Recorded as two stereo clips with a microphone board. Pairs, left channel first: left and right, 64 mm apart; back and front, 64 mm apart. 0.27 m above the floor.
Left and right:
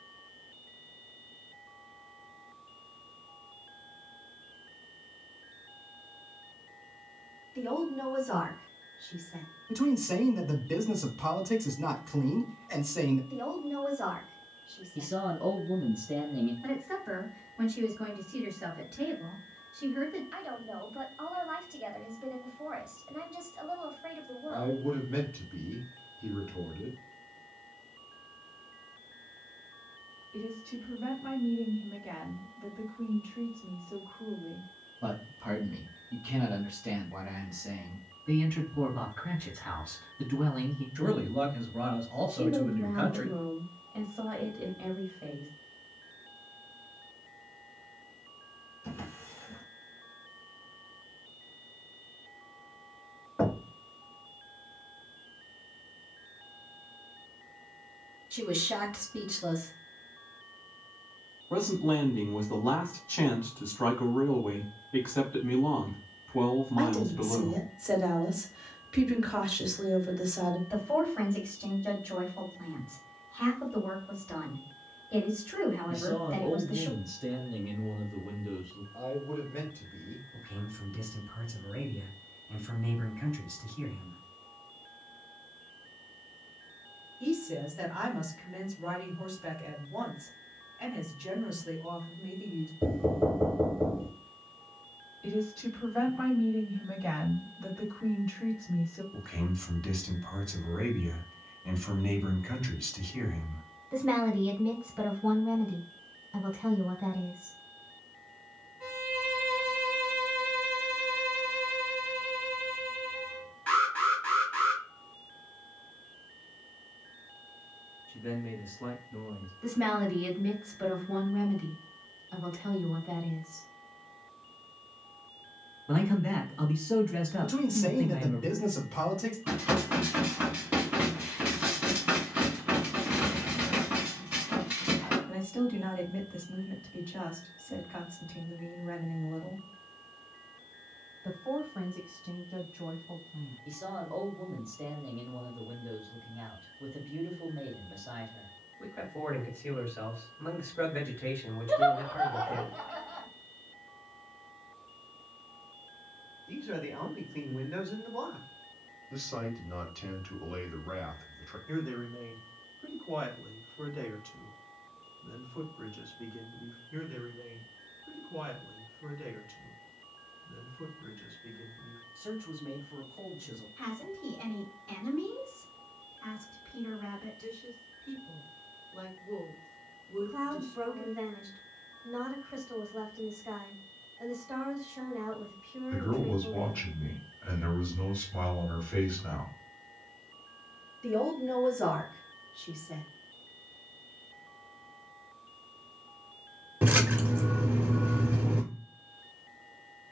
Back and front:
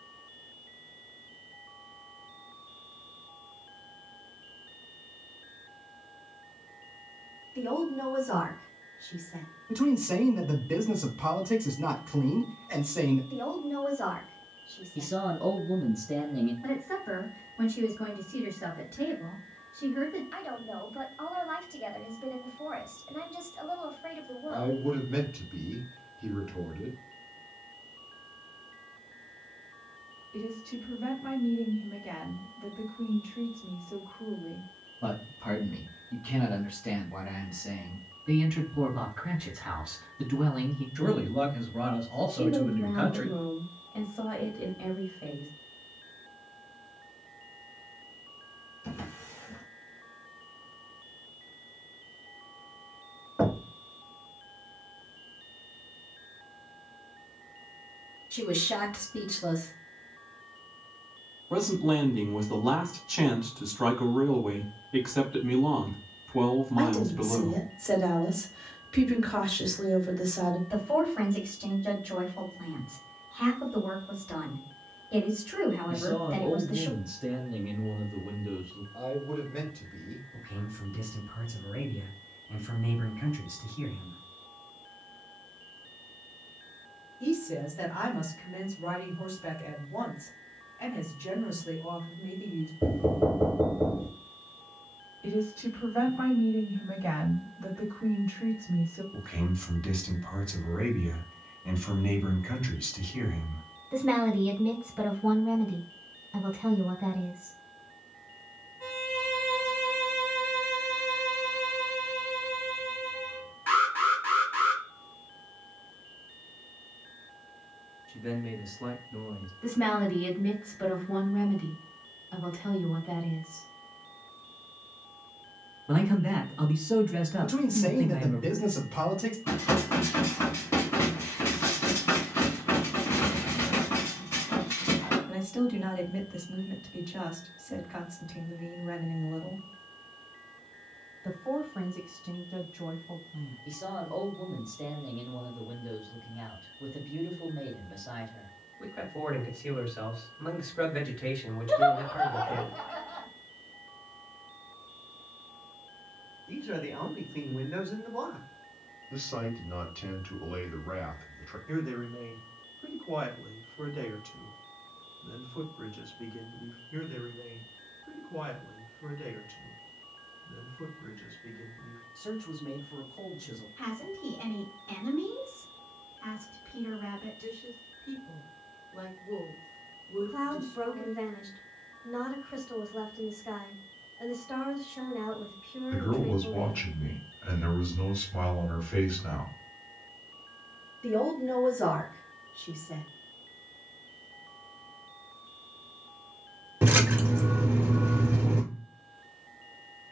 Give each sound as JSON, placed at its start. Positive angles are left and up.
{"t": 7.5, "sound": "a woman speaking", "azimuth_deg": 160, "distance_m": 1.8}
{"t": 9.7, "sound": "a man speaking", "azimuth_deg": -10, "distance_m": 0.9}
{"t": 13.3, "sound": "a woman speaking", "azimuth_deg": -150, "distance_m": 1.1}
{"t": 14.9, "sound": "a man speaking", "azimuth_deg": -90, "distance_m": 1.4}
{"t": 16.6, "sound": "a woman speaking", "azimuth_deg": -170, "distance_m": 1.5}
{"t": 20.3, "sound": "a woman speaking", "azimuth_deg": -135, "distance_m": 1.0}
{"t": 24.5, "sound": "a man speaking", "azimuth_deg": 70, "distance_m": 1.5}
{"t": 30.3, "sound": "a woman speaking", "azimuth_deg": 125, "distance_m": 1.5}
{"t": 35.0, "sound": "a man speaking", "azimuth_deg": -150, "distance_m": 1.2}
{"t": 38.3, "sound": "a man speaking", "azimuth_deg": 60, "distance_m": 1.3}
{"t": 41.0, "sound": "a man speaking", "azimuth_deg": -80, "distance_m": 1.6}
{"t": 42.3, "sound": "a woman speaking", "azimuth_deg": -145, "distance_m": 1.2}
{"t": 48.8, "sound": "a drawer", "azimuth_deg": 140, "distance_m": 1.1}
{"t": 53.4, "sound": "knocking", "azimuth_deg": 35, "distance_m": 0.9}
{"t": 58.3, "sound": "a woman speaking", "azimuth_deg": -135, "distance_m": 1.4}
{"t": 61.5, "sound": "a man speaking", "azimuth_deg": 85, "distance_m": 1.2}
{"t": 66.8, "sound": "a woman speaking", "azimuth_deg": -130, "distance_m": 1.0}
{"t": 70.7, "sound": "a woman speaking", "azimuth_deg": 140, "distance_m": 1.8}
{"t": 75.9, "sound": "a man speaking", "azimuth_deg": -5, "distance_m": 1.2}
{"t": 78.9, "sound": "a man speaking", "azimuth_deg": 120, "distance_m": 1.4}
{"t": 80.3, "sound": "a man speaking", "azimuth_deg": 160, "distance_m": 1.8}
{"t": 87.2, "sound": "a woman speaking", "azimuth_deg": -160, "distance_m": 1.6}
{"t": 92.8, "sound": "knocking", "azimuth_deg": -40, "distance_m": 0.8}
{"t": 95.2, "sound": "a woman speaking", "azimuth_deg": 170, "distance_m": 1.8}
{"t": 99.1, "sound": "a man speaking", "azimuth_deg": 150, "distance_m": 1.0}
{"t": 103.9, "sound": "a woman speaking", "azimuth_deg": -55, "distance_m": 1.1}
{"t": 108.8, "sound": "a violin", "azimuth_deg": -155, "distance_m": 1.7}
{"t": 113.7, "sound": "an alarm", "azimuth_deg": 150, "distance_m": 1.9}
{"t": 118.1, "sound": "a man speaking", "azimuth_deg": 100, "distance_m": 1.2}
{"t": 119.6, "sound": "a woman speaking", "azimuth_deg": 175, "distance_m": 1.3}
{"t": 125.9, "sound": "a man speaking", "azimuth_deg": 45, "distance_m": 1.0}
{"t": 127.4, "sound": "a man speaking", "azimuth_deg": 145, "distance_m": 1.2}
{"t": 129.5, "sound": "dishes clattering", "azimuth_deg": -150, "distance_m": 1.6}
{"t": 135.3, "sound": "a woman speaking", "azimuth_deg": 80, "distance_m": 1.6}
{"t": 141.2, "sound": "a woman speaking", "azimuth_deg": -60, "distance_m": 1.0}
{"t": 143.7, "sound": "a man speaking", "azimuth_deg": -135, "distance_m": 1.0}
{"t": 148.8, "sound": "a man speaking", "azimuth_deg": 115, "distance_m": 1.2}
{"t": 151.7, "sound": "laughter", "azimuth_deg": -130, "distance_m": 1.1}
{"t": 156.5, "sound": "a man speaking", "azimuth_deg": 155, "distance_m": 1.9}
{"t": 159.1, "sound": "a man speaking", "azimuth_deg": 175, "distance_m": 0.9}
{"t": 161.7, "sound": "a man speaking", "azimuth_deg": 125, "distance_m": 1.4}
{"t": 166.9, "sound": "a man speaking", "azimuth_deg": -155, "distance_m": 1.8}
{"t": 172.2, "sound": "a man speaking", "azimuth_deg": -125, "distance_m": 1.2}
{"t": 173.8, "sound": "a woman speaking", "azimuth_deg": 170, "distance_m": 1.9}
{"t": 177.4, "sound": "a woman speaking", "azimuth_deg": 160, "distance_m": 1.8}
{"t": 180.2, "sound": "a woman speaking", "azimuth_deg": -115, "distance_m": 1.1}
{"t": 185.9, "sound": "a man speaking", "azimuth_deg": 140, "distance_m": 1.6}
{"t": 191.0, "sound": "a woman speaking", "azimuth_deg": 165, "distance_m": 1.5}
{"t": 196.8, "sound": "a splash", "azimuth_deg": -45, "distance_m": 0.6}